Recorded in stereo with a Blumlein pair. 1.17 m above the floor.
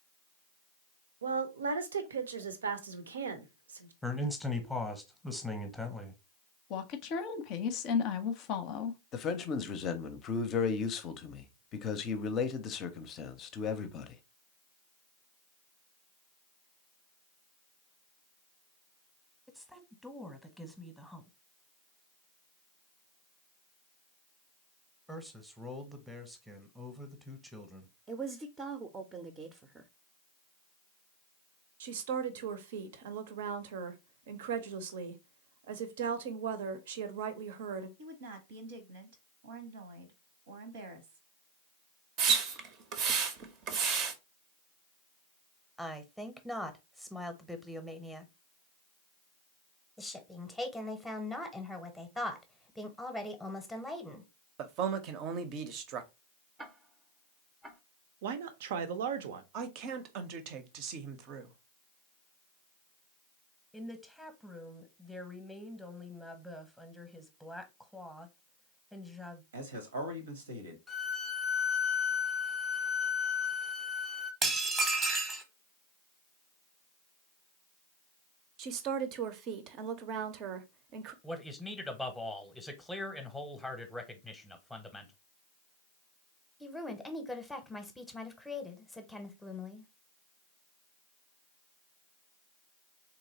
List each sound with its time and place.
1.2 s a woman speaking: 70° right, 0.6 m
4.0 s a man speaking: 5° left, 0.9 m
6.7 s a woman speaking: 40° left, 0.6 m
9.1 s a man speaking: 30° left, 0.6 m
19.5 s a woman speaking: straight ahead, 0.9 m
25.1 s a man speaking: 5° right, 0.8 m
28.1 s a woman speaking: 20° right, 0.6 m
31.8 s a woman speaking: 55° right, 0.6 m
38.0 s a woman speaking: 60° right, 0.8 m
42.2 s a splash: 35° right, 0.6 m
45.8 s a woman speaking: 5° right, 0.8 m
50.0 s a woman speaking: straight ahead, 0.8 m
54.6 s a man speaking: 40° right, 0.6 m
56.6 s ticking: 10° right, 0.7 m
58.2 s a man speaking: 55° right, 0.5 m
59.5 s a woman speaking: 40° right, 0.6 m
63.7 s a woman speaking: straight ahead, 0.9 m
69.5 s a man speaking: 70° right, 0.7 m
70.9 s a violin: 5° left, 0.8 m
74.4 s dishes clattering: 20° right, 0.8 m
78.6 s a woman speaking: 40° right, 0.6 m
81.2 s a man speaking: 5° left, 0.8 m
86.6 s a woman speaking: 5° left, 0.8 m